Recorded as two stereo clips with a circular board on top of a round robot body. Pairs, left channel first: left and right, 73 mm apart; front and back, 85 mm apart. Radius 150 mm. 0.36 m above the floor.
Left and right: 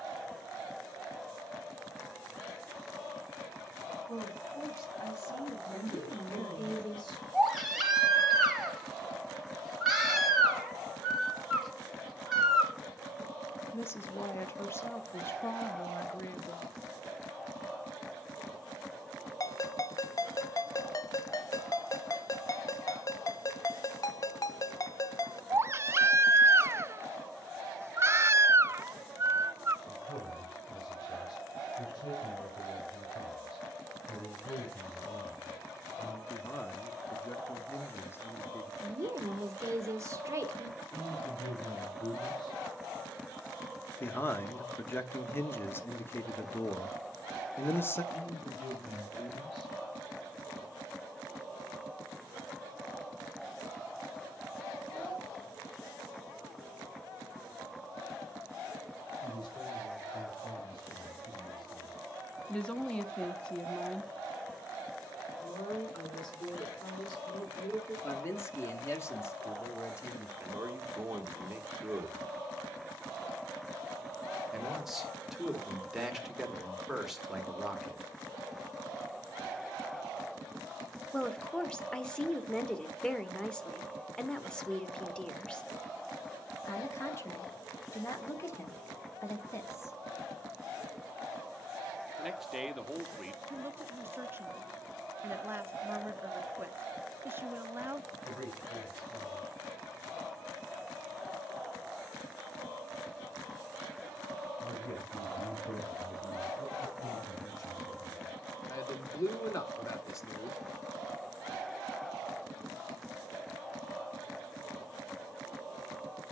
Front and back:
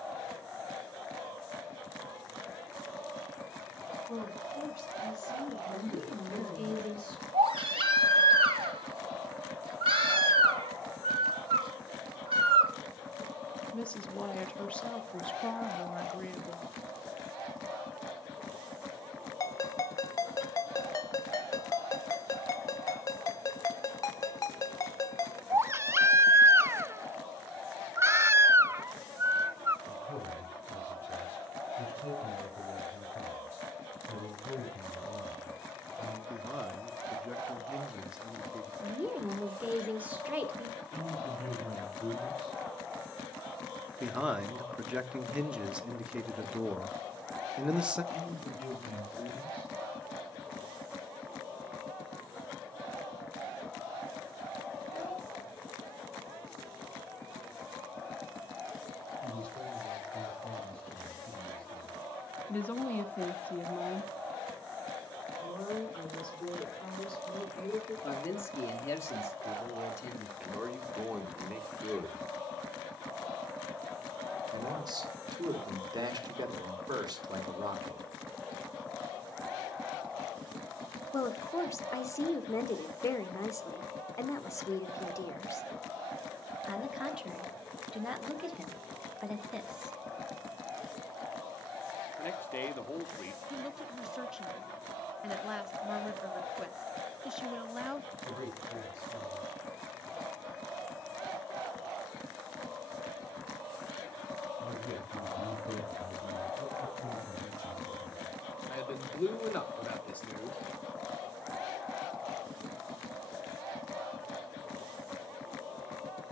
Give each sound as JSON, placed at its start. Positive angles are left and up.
{"t": 4.1, "sound": "a woman speaking", "azimuth_deg": 50, "distance_m": 4.5}
{"t": 5.7, "sound": "a woman speaking", "azimuth_deg": 70, "distance_m": 6.0}
{"t": 7.3, "sound": "a baby crying", "azimuth_deg": 180, "distance_m": 2.0}
{"t": 13.7, "sound": "a woman speaking", "azimuth_deg": 65, "distance_m": 0.9}
{"t": 19.4, "sound": "a ringtone", "azimuth_deg": 50, "distance_m": 0.6}
{"t": 25.5, "sound": "a baby crying", "azimuth_deg": -130, "distance_m": 0.5}
{"t": 29.9, "sound": "a man speaking", "azimuth_deg": 60, "distance_m": 3.5}
{"t": 36.3, "sound": "a man speaking", "azimuth_deg": 105, "distance_m": 1.0}
{"t": 38.8, "sound": "a woman speaking", "azimuth_deg": -115, "distance_m": 1.6}
{"t": 40.9, "sound": "a man speaking", "azimuth_deg": 75, "distance_m": 5.0}
{"t": 44.0, "sound": "a man speaking", "azimuth_deg": 110, "distance_m": 1.0}
{"t": 48.1, "sound": "a man speaking", "azimuth_deg": 70, "distance_m": 5.5}
{"t": 54.9, "sound": "a child speaking", "azimuth_deg": 75, "distance_m": 7.0}
{"t": 59.2, "sound": "a man speaking", "azimuth_deg": 75, "distance_m": 3.5}
{"t": 62.5, "sound": "a woman speaking", "azimuth_deg": 30, "distance_m": 0.9}
{"t": 65.4, "sound": "a woman speaking", "azimuth_deg": 75, "distance_m": 4.5}
{"t": 68.0, "sound": "a man speaking", "azimuth_deg": 50, "distance_m": 1.2}
{"t": 70.4, "sound": "a man speaking", "azimuth_deg": -115, "distance_m": 1.5}
{"t": 74.5, "sound": "a man speaking", "azimuth_deg": -175, "distance_m": 1.9}
{"t": 81.1, "sound": "a woman speaking", "azimuth_deg": 15, "distance_m": 1.2}
{"t": 86.7, "sound": "a woman speaking", "azimuth_deg": 105, "distance_m": 1.7}
{"t": 92.2, "sound": "a man speaking", "azimuth_deg": -10, "distance_m": 0.8}
{"t": 93.5, "sound": "a woman speaking", "azimuth_deg": -105, "distance_m": 0.8}
{"t": 98.2, "sound": "a man speaking", "azimuth_deg": 55, "distance_m": 4.0}
{"t": 104.6, "sound": "a man speaking", "azimuth_deg": 55, "distance_m": 5.0}
{"t": 108.7, "sound": "a man speaking", "azimuth_deg": 65, "distance_m": 1.6}